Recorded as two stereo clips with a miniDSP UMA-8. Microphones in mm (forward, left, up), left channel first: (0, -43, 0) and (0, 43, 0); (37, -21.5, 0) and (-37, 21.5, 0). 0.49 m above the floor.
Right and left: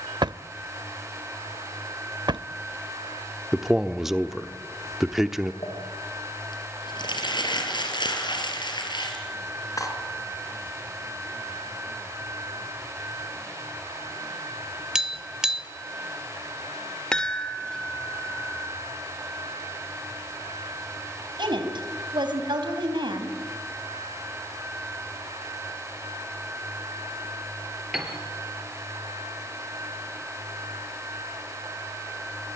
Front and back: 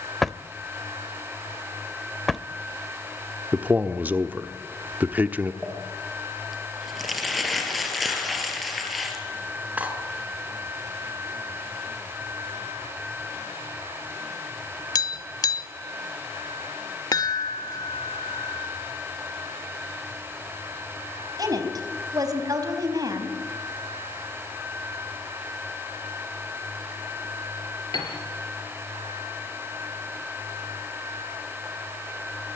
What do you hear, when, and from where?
0.2 s a drawer: 60° left, 0.5 m
3.5 s a man speaking: 165° left, 1.1 m
5.6 s crumpling: 120° right, 5 m
9.8 s cutlery clinking: 140° right, 4.5 m
14.9 s tapping: 10° left, 1.3 m
17.1 s a chime: 10° right, 1.0 m
21.4 s a woman speaking: 110° left, 3.5 m
27.9 s a piano: 5° left, 5.5 m